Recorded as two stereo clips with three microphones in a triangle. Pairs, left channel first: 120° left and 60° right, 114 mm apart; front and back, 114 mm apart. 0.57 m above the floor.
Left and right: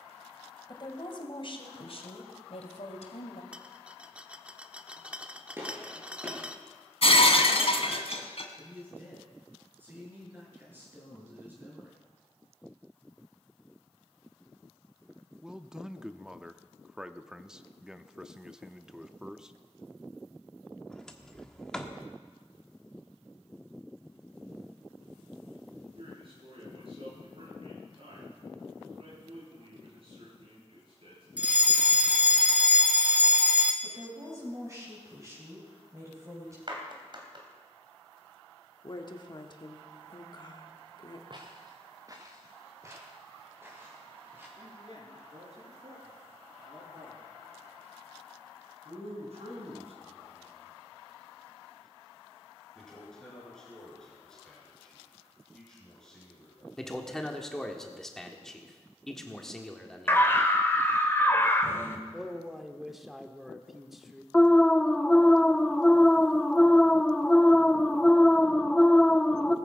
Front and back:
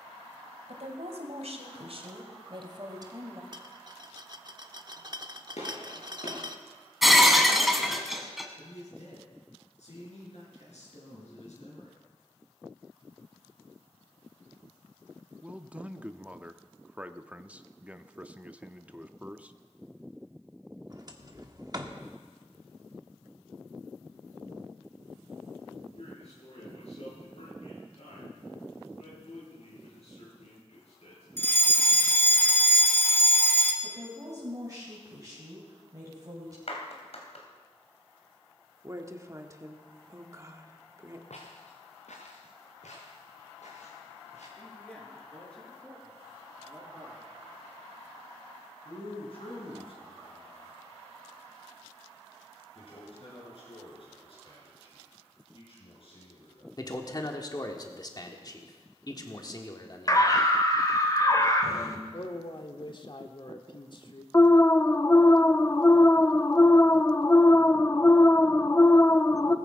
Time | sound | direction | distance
0.7 | a woman speaking | 170° left | 3 m
3.5 | a rattle | 140° right | 0.8 m
5.6 | a gunshot | 10° left | 7 m
7.0 | breaking glass | 90° left | 1.5 m
8.6 | a man speaking | 10° left | 7 m
15.4 | a man speaking | 130° right | 0.6 m
20.9 | a sliding door | 160° right | 1.3 m
25.9 | a man speaking | 25° right | 9 m
31.4 | a fire alarm | 15° right | 1.6 m
33.8 | a woman speaking | 120° right | 4 m
36.7 | a clap | 15° right | 3 m
38.8 | a woman speaking | 130° left | 1.4 m
41.3 | footsteps | 15° right | 2.5 m
44.6 | a man speaking | 80° right | 7.5 m
48.9 | a man speaking | 35° right | 4.5 m
52.8 | a man speaking | 35° left | 6.5 m
56.8 | a man speaking | 35° left | 1.6 m
60.1 | a scream | 55° left | 2.5 m
62.1 | a man speaking | 25° left | 1.4 m
64.3 | an alarm | 40° left | 0.6 m